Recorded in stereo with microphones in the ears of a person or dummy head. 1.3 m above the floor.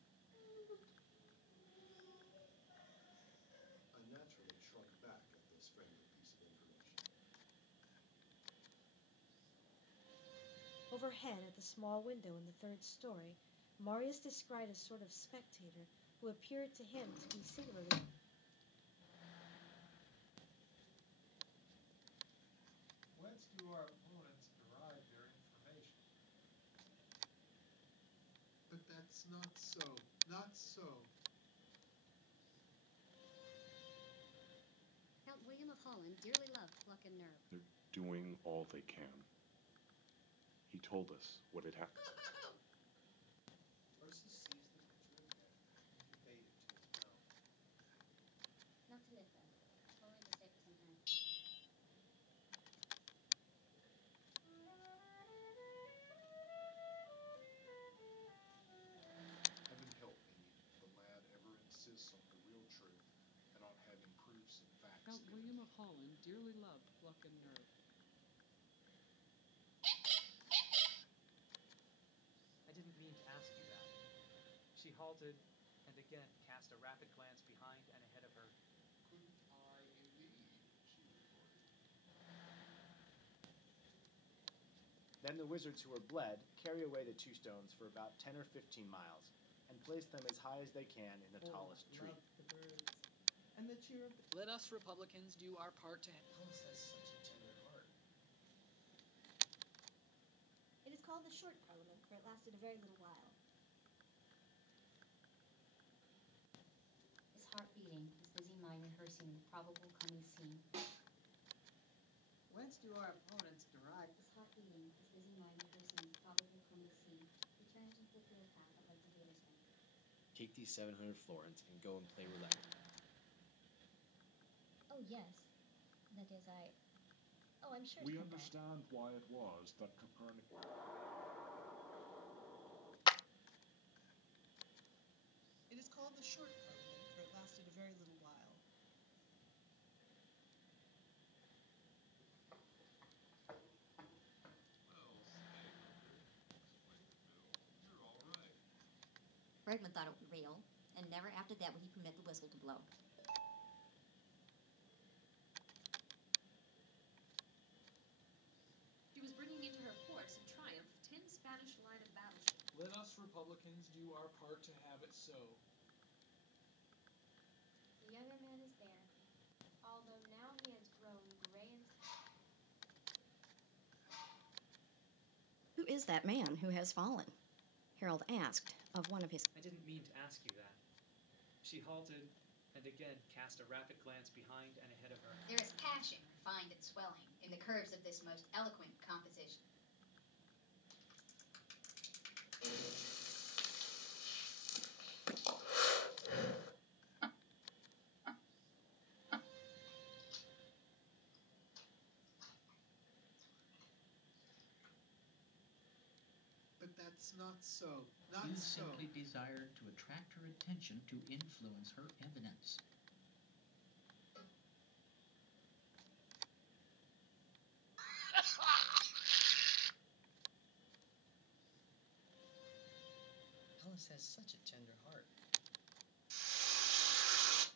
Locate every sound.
0.3 s laughter: 55° left (ahead or behind), 7.5 m; by 3.8 s 65° left (ahead or behind), 4.5 m
3.9 s a man speaking: 70° left (ahead or behind), 6 m
10.9 s a woman speaking: 25° left (ahead or behind), 0.9 m
16.9 s a sliding door: 65° left (ahead or behind), 0.8 m
23.1 s a man speaking: 50° left (ahead or behind), 6.5 m
28.7 s a man speaking: 75° left (ahead or behind), 1.7 m
35.3 s a woman speaking: 60° left (ahead or behind), 0.9 m
37.5 s a man speaking: 35° right (ahead or behind), 0.7 m
42.0 s laughter: 85° left, 4 m
44.0 s a man speaking: 45° left (ahead or behind), 6 m
48.9 s a woman speaking: 5° right (ahead or behind), 2.5 m
51.1 s a bell: 45° left (ahead or behind), 1.1 m
54.4 s a flute: 30° left (ahead or behind), 4 m
59.7 s a man speaking: 20° left (ahead or behind), 2 m
65.1 s a woman speaking: 70° left (ahead or behind), 0.6 m
69.8 s a squeak: 35° right (ahead or behind), 0.6 m
72.7 s a man speaking: 20° left (ahead or behind), 1.1 m
79.0 s a man speaking: 25° right (ahead or behind), 5 m
85.2 s a man speaking: 15° left (ahead or behind), 1.1 m
91.4 s a woman speaking: 50° left (ahead or behind), 1.2 m
94.3 s a man speaking: 5° right (ahead or behind), 0.6 m
96.3 s a man speaking: 35° left (ahead or behind), 5 m
100.8 s a woman speaking: 30° right (ahead or behind), 1.5 m
107.3 s a woman speaking: 5° left (ahead or behind), 4.5 m
110.7 s a snare drum: 35° right (ahead or behind), 3 m
112.5 s a man speaking: 70° left (ahead or behind), 2 m
114.2 s a woman speaking: 50° left (ahead or behind), 4.5 m
120.3 s a man speaking: 35° left (ahead or behind), 0.7 m
124.9 s a woman speaking: 30° right (ahead or behind), 1.0 m
128.0 s a man speaking: 75° right (ahead or behind), 1.0 m
130.5 s an explosion: 5° left (ahead or behind), 4 m
133.1 s a clap: 25° left (ahead or behind), 0.5 m
135.7 s a woman speaking: 65° right (ahead or behind), 1.7 m
142.2 s footsteps: 15° right (ahead or behind), 3.5 m; by 144.7 s 25° left (ahead or behind), 4.5 m
144.8 s a man speaking: 85° left, 5.5 m
149.7 s a woman speaking: 75° right (ahead or behind), 1.4 m
153.2 s a ringtone: 80° right, 2 m
159.2 s a woman speaking: 80° right, 2.5 m
162.7 s a man speaking: 30° left (ahead or behind), 2.5 m
168.0 s a woman speaking: 20° right (ahead or behind), 3 m
172.0 s a bird: 60° left (ahead or behind), 1.2 m
175.8 s a woman speaking: 55° right (ahead or behind), 0.5 m
179.6 s a man speaking: 45° right (ahead or behind), 2.5 m
185.5 s a woman speaking: 70° left (ahead or behind), 6 m
190.9 s a crack: 65° left (ahead or behind), 6.5 m
192.6 s breathing: 80° left, 2.5 m
197.2 s ticking: 25° right (ahead or behind), 0.6 m
199.9 s footsteps: 65° left (ahead or behind), 3 m; by 204.9 s 75° left (ahead or behind), 5.5 m
206.8 s a man speaking: 70° right (ahead or behind), 2.5 m
208.4 s a man speaking: 70° left (ahead or behind), 1.9 m
214.3 s a cowbell: 45° left (ahead or behind), 5 m
218.0 s a cough: 45° right (ahead or behind), 0.7 m
223.8 s a man speaking: 35° left (ahead or behind), 1.0 m
226.3 s frying: 70° right (ahead or behind), 2 m